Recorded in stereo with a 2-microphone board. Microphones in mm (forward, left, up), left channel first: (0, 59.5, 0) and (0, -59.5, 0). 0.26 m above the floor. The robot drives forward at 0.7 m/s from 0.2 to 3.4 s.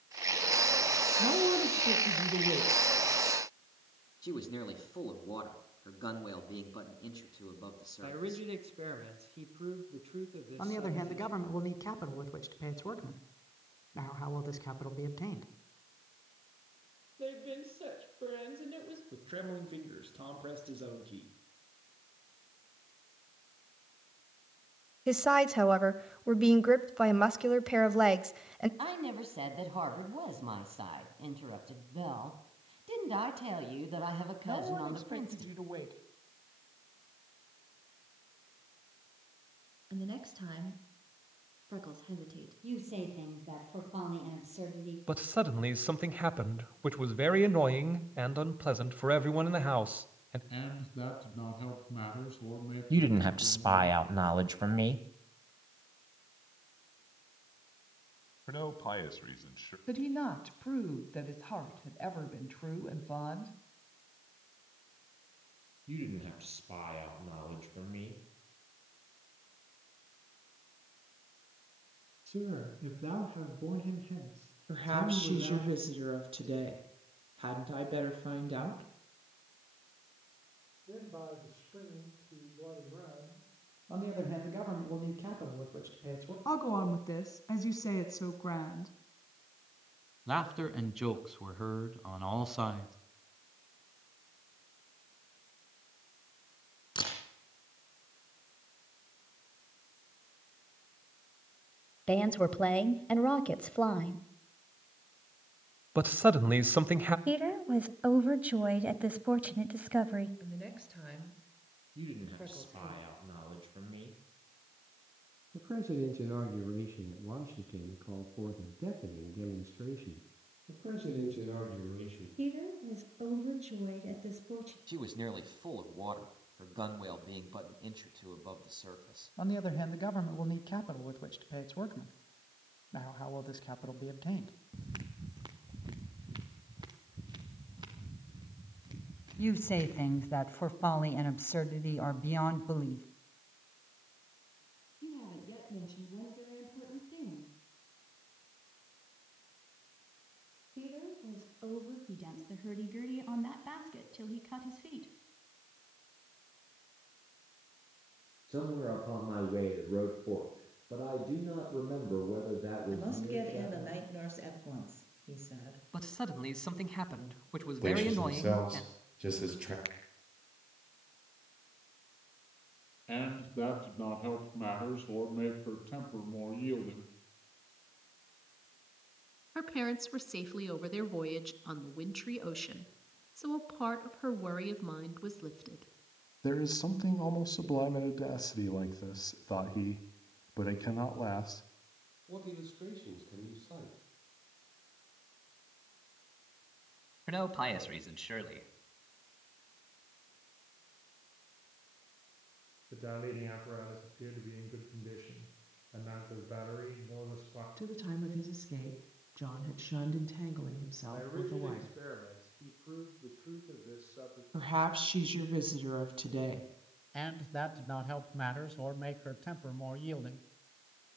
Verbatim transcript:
How out of sight was he the whale? She was nearly full of water, her gunwale being but an inch or two above the surface. By rigid experiments, he proved the truth of this. On the other hand, the government will need capital with which to pay its workmen. Now, how will this capital be obtained? They've been such friends, and it was... With trembling fingers, Tom pressed his own key. His sides, however, were being gripped by a muscular pair of legs, and... I never said that Harvard was my side, interrupted Belle. Didn't I tell you that I have a cousin on the Princeton? No one expected you to wait. And the next time, Freckles hesitated. You say things that propound the absurdity. But suddenly something happened, which was very annoying and unpleasant for everyone in the house. And, and that did not help matters or make... You didn't have to spy out knowledge from me. For no pious reason, sure. Could he not prove that his heart had ever been true and fond? You didn't have to spy out knowledge from me. Sir, if thou have borne him hence... Perhaps she's your visitor of today. Hadn't I better find out? Then by the spring to bloody run. On the other hand, the government will need capital with which to pay its work. I'll go on with this, as you say it's so grand. Laughter and jokes were heard on all sides. Bands were playing and rockets flying. But suddenly something happened. Peter was overjoyed at this fortunate discovery. And the next time... You didn't have to spy out knowledge from me. The President's inauguration at Washington called forth a deafening demonstration. The President's inauguration... Peter was overjoyed at this fortune. She was nearly full of water, her gunwale being but an inch or two above the surface. On the other hand, the government will need capital with which to pay its workmen. Now, how will this capital be obtained? You say things that, for folly and absurdity, are beyond belief. You haven't yet mentioned one very important thing. Peter was over. He danced the hurdy-gurdy on that basket till he cut his feet. Somewhere upon my way the road forked, but I do not remember whether that was... I must get in a night nurse at once, he said. But suddenly something happened, which was very annoying. And... Just as track. And that did not help matters or make her temper more yielding. Her parents were safely over their voyage on the wintry ocean, so a part of her worry of mind was lifted. There is something almost sublime in audacity like this, thought he, but it cannot last. What illustrations can you cite? For no pious reason, surely. The dilating apparatus appeared to be in good condition, and neither the battery nor the spark. To the time of his escape, John had shunned entangling himself with a wife. By rigid experiments, he proved the truth of this subject. Perhaps she's your visitor of today. And that did not help matters or make her temper more yielding.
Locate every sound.
1.2 s a man speaking: 60° right (ahead or behind), 2 m; by 2.8 s 45° right (ahead or behind), 2.5 m
4.2 s a man speaking: 35° left (ahead or behind), 3.5 m
8.0 s a man speaking: 55° right (ahead or behind), 2.5 m
10.6 s a man speaking: 30° left (ahead or behind), 2 m
17.2 s a woman speaking: 55° right (ahead or behind), 6 m
19.1 s a man speaking: 50° right (ahead or behind), 5 m
25.1 s a woman speaking: 5° right (ahead or behind), 1.0 m
28.8 s a woman speaking: 55° right (ahead or behind), 2 m
34.4 s a man speaking: 35° right (ahead or behind), 2 m
39.9 s a woman speaking: 40° right (ahead or behind), 3 m
42.6 s a woman speaking: 65° right (ahead or behind), 7 m
45.1 s a man speaking: 15° right (ahead or behind), 1.1 m
50.5 s a man speaking: 50° left (ahead or behind), 3.5 m
52.9 s a man speaking: 35° right (ahead or behind), 1.1 m
58.5 s a man speaking: 40° left (ahead or behind), 1.2 m
59.9 s a woman speaking: 10° left (ahead or behind), 1.7 m
65.9 s a man speaking: 60° right (ahead or behind), 5 m
72.3 s a man speaking: 65° right (ahead or behind), 4 m
74.7 s a woman speaking: 50° right (ahead or behind), 4 m
80.9 s a man speaking: 25° right (ahead or behind), 9.5 m
83.9 s a man speaking: 25° right (ahead or behind), 8 m
86.5 s a woman speaking: 30° left (ahead or behind), 2 m
90.3 s a man speaking: 5° right (ahead or behind), 1.9 m
97.0 s a camera shutter: 40° left (ahead or behind), 6 m
102.1 s a woman speaking: 10° left (ahead or behind), 1.3 m
106.0 s a man speaking: 15° right (ahead or behind), 0.9 m
107.3 s a woman speaking: 10° right (ahead or behind), 1.2 m
110.4 s a woman speaking: 5° right (ahead or behind), 4 m
112.0 s a man speaking: 45° right (ahead or behind), 4.5 m
115.5 s a man speaking: 25° right (ahead or behind), 2 m
120.7 s a man speaking: 60° right (ahead or behind), 7.5 m
122.4 s a woman speaking: 70° right (ahead or behind), 4.5 m
124.9 s a man speaking: 40° right (ahead or behind), 2.5 m
129.4 s a man speaking: 40° left (ahead or behind), 1.6 m
134.7 s footsteps: 35° right (ahead or behind), 1.0 m
139.4 s a woman speaking: 20° left (ahead or behind), 1.2 m
145.0 s a woman speaking: 35° left (ahead or behind), 7.5 m
150.8 s a woman speaking: 15° right (ahead or behind), 9 m
152.1 s a woman speaking: 10° right (ahead or behind), 2.5 m
158.5 s a man speaking: 30° right (ahead or behind), 5 m
162.9 s a woman speaking: 20° right (ahead or behind), 6 m
165.9 s a man speaking: 5° left (ahead or behind), 2.0 m
167.8 s a man speaking: 10° right (ahead or behind), 6.5 m
169.8 s a finger snap: 60° right (ahead or behind), 1.7 m
173.1 s a man speaking: 15° left (ahead or behind), 7 m
179.6 s a woman speaking: centre (ahead or behind), 2 m
186.4 s a man speaking: 35° left (ahead or behind), 1.7 m
192.3 s a man speaking: 35° right (ahead or behind), 7.5 m
197.3 s a man speaking: 5° right (ahead or behind), 2.5 m
202.9 s a man speaking: 30° right (ahead or behind), 4 m
207.8 s a woman speaking: 20° right (ahead or behind), 2.5 m
211.1 s a man speaking: 10° right (ahead or behind), 8 m
214.5 s a woman speaking: 50° right (ahead or behind), 2.5 m
217.1 s a man speaking: 5° left (ahead or behind), 1.2 m